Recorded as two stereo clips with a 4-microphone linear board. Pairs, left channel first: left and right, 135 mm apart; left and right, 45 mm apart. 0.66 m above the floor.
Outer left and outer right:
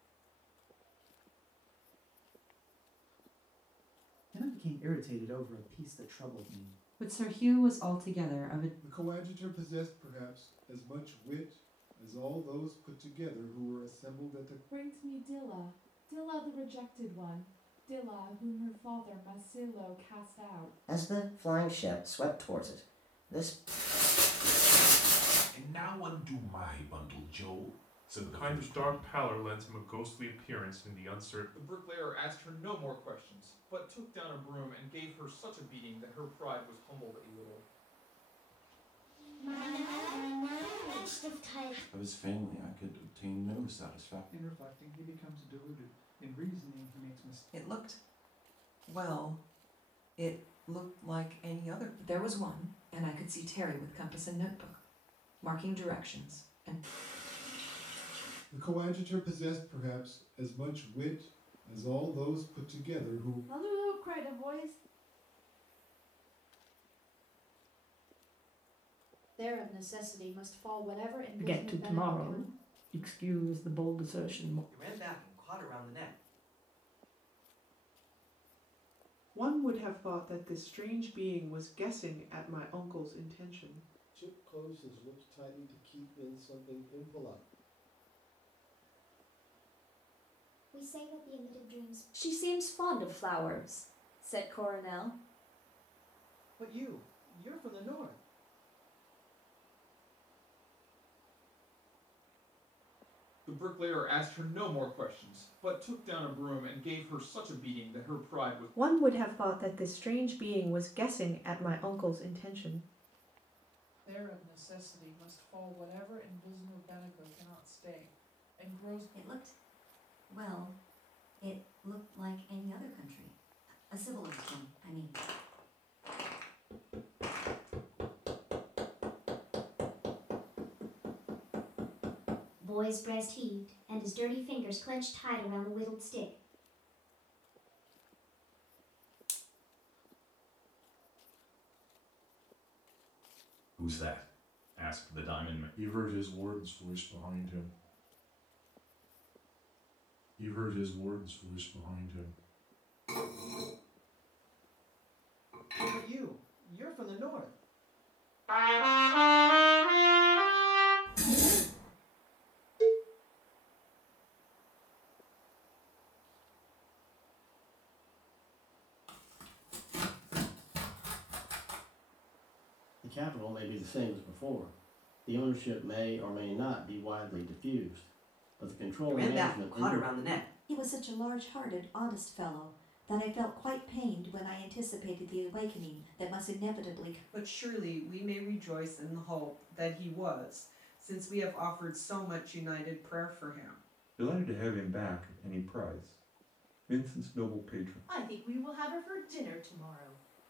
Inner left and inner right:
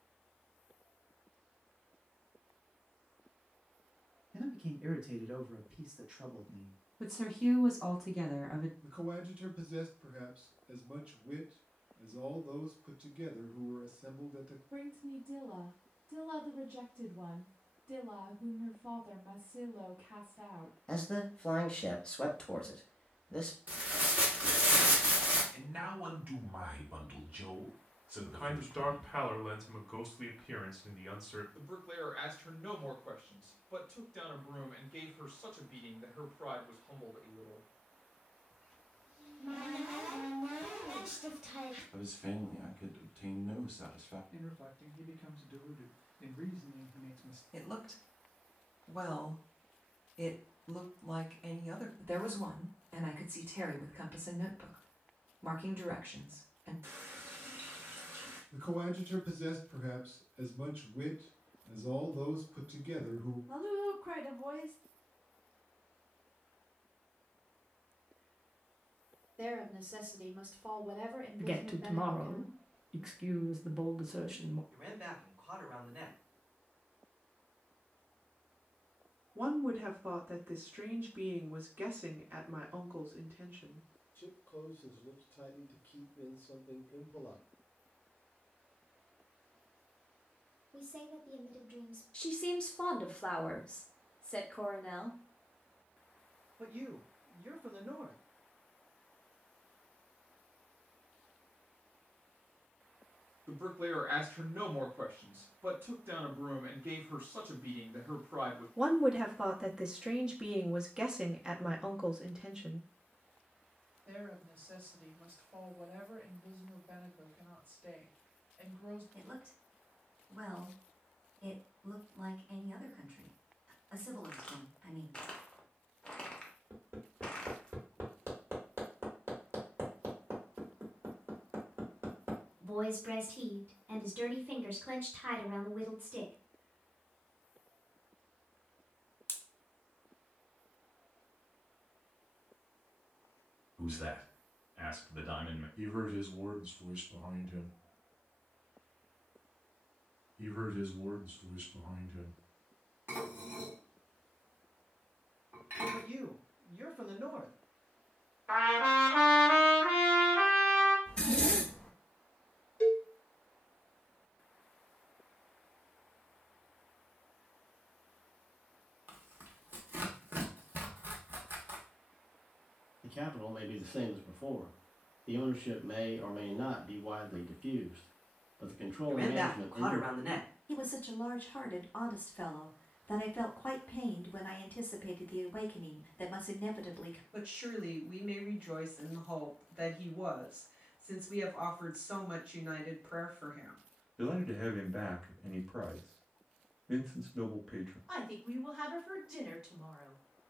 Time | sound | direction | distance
4.3 | a man speaking | 20° right (ahead or behind) | 0.6 m
7.0 | a woman speaking | centre (ahead or behind) | 0.6 m
8.8 | a man speaking | 25° right (ahead or behind) | 0.9 m
14.7 | a woman speaking | 50° right (ahead or behind) | 0.8 m
20.9 | a man speaking | 20° left (ahead or behind) | 0.7 m
23.7 | tearing paper | 35° right (ahead or behind) | 0.9 m
25.5 | a man speaking | 40° right (ahead or behind) | 1.3 m
28.3 | a man speaking | 5° right (ahead or behind) | 1.1 m
31.6 | a man speaking | 15° left (ahead or behind) | 1.0 m
38.5 | a cupboard door | 15° right (ahead or behind) | 1.3 m
41.9 | a man speaking | 30° right (ahead or behind) | 1.1 m
44.3 | a man speaking | 15° left (ahead or behind) | 1.0 m
47.5 | a woman speaking | 5° left (ahead or behind) | 0.8 m
52.0 | a woman speaking | 50° right (ahead or behind) | 1.5 m
56.8 | a running tap | 80° right | 0.9 m
58.5 | a man speaking | 55° right (ahead or behind) | 1.8 m
63.5 | a woman speaking | 50° right (ahead or behind) | 1.5 m
69.4 | a woman speaking | 35° right (ahead or behind) | 1.1 m
71.4 | a woman speaking | 10° right (ahead or behind) | 0.6 m
74.7 | a man speaking | 30° right (ahead or behind) | 1.4 m
79.3 | a woman speaking | 55° right (ahead or behind) | 1.1 m
84.2 | a man speaking | 45° left (ahead or behind) | 0.7 m
90.7 | a woman speaking | 40° right (ahead or behind) | 1.5 m
92.1 | a woman speaking | 25° left (ahead or behind) | 0.6 m
96.6 | a man speaking | 45° right (ahead or behind) | 0.8 m
103.5 | a man speaking | 60° right (ahead or behind) | 1.0 m
108.8 | a woman speaking | 15° right (ahead or behind) | 0.5 m
114.1 | a woman speaking | 50° right (ahead or behind) | 1.7 m
119.1 | a woman speaking | 35° right (ahead or behind) | 1.5 m
124.2 | a crack | 20° left (ahead or behind) | 0.7 m
126.7 | hammering | 75° right (ahead or behind) | 1.2 m
132.6 | a woman speaking | 50° right (ahead or behind) | 1.7 m
139.3 | a pop | 60° left (ahead or behind) | 0.5 m
143.8 | a man speaking | 30° right (ahead or behind) | 1.3 m
145.8 | a man speaking | 25° right (ahead or behind) | 1.5 m
150.4 | a man speaking | 40° right (ahead or behind) | 1.5 m
153.1 | dishes clattering | 60° right (ahead or behind) | 1.3 m
155.9 | a man speaking | 35° right (ahead or behind) | 0.8 m
158.5 | a trumpet | 50° right (ahead or behind) | 1.5 m
161.1 | a zipper | 25° left (ahead or behind) | 0.8 m
162.8 | a cowbell | 30° left (ahead or behind) | 0.7 m
169.1 | tearing paper | 55° right (ahead or behind) | 0.7 m
173.0 | a man speaking | 25° right (ahead or behind) | 1.1 m
179.1 | a man speaking | 30° right (ahead or behind) | 1.3 m
180.7 | a woman speaking | 40° left (ahead or behind) | 0.8 m
187.3 | a woman speaking | 30° right (ahead or behind) | 1.1 m
194.2 | a man speaking | 5° right (ahead or behind) | 0.9 m
198.1 | a woman speaking | 15° right (ahead or behind) | 1.0 m